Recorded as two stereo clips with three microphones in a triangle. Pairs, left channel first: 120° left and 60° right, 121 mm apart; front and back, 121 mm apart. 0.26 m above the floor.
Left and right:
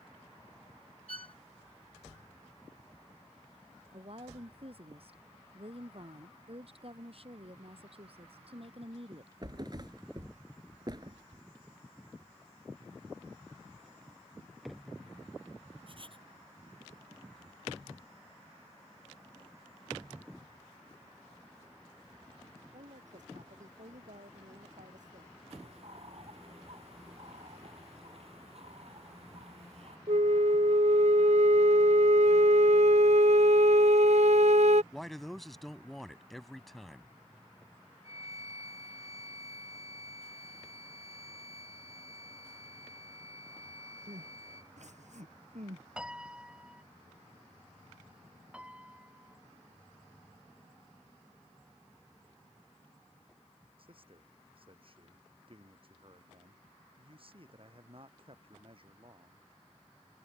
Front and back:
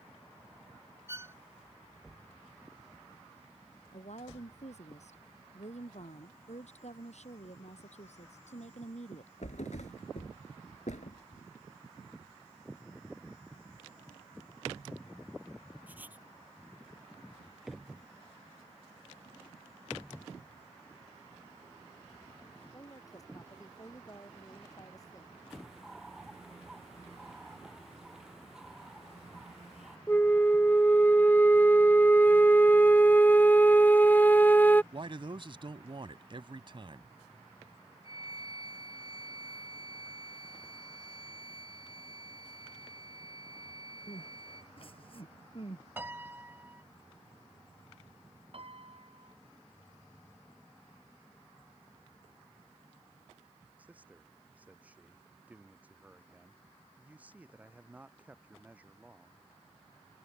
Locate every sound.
1.1 s a violin: 120° left
3.9 s a woman speaking: 20° right
9.4 s a thud: 5° right
15.9 s writing: 105° right
22.7 s a woman speaking: 60° right
25.5 s a bird: 95° right
30.1 s a flute: 75° right
34.9 s a man speaking: 150° right
38.0 s a violin: 125° right
44.1 s crying: 40° right
46.0 s a piano: 130° right
48.5 s a piano: 140° right
53.8 s a man speaking: 100° right